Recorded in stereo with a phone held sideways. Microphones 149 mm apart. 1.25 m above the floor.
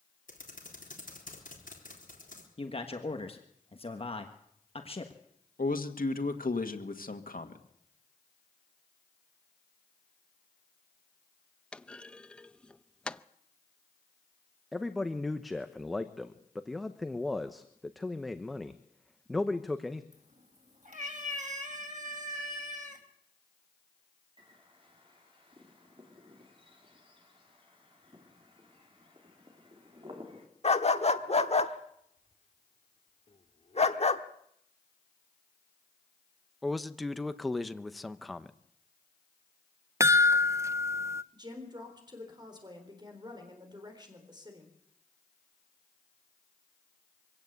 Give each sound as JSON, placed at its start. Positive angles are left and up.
{"t": 0.3, "sound": "typing on a keyboard", "side_deg": 65, "distance_m": 4.0}
{"t": 2.6, "sound": "a man speaking", "side_deg": 40, "distance_m": 1.4}
{"t": 5.6, "sound": "a man speaking", "side_deg": 70, "distance_m": 1.7}
{"t": 11.7, "sound": "a clunk", "side_deg": 5, "distance_m": 0.5}
{"t": 14.7, "sound": "a man speaking", "side_deg": 0, "distance_m": 0.9}
{"t": 20.1, "sound": "a cat meowing", "side_deg": -55, "distance_m": 3.5}
{"t": 24.4, "sound": "a bird", "side_deg": -35, "distance_m": 3.5}
{"t": 30.6, "sound": "a dog barking", "side_deg": 45, "distance_m": 1.1}
{"t": 36.6, "sound": "a man speaking", "side_deg": 0, "distance_m": 0.8}
{"t": 40.0, "sound": "a chime", "side_deg": -20, "distance_m": 0.6}
{"t": 41.3, "sound": "a woman speaking", "side_deg": -30, "distance_m": 3.5}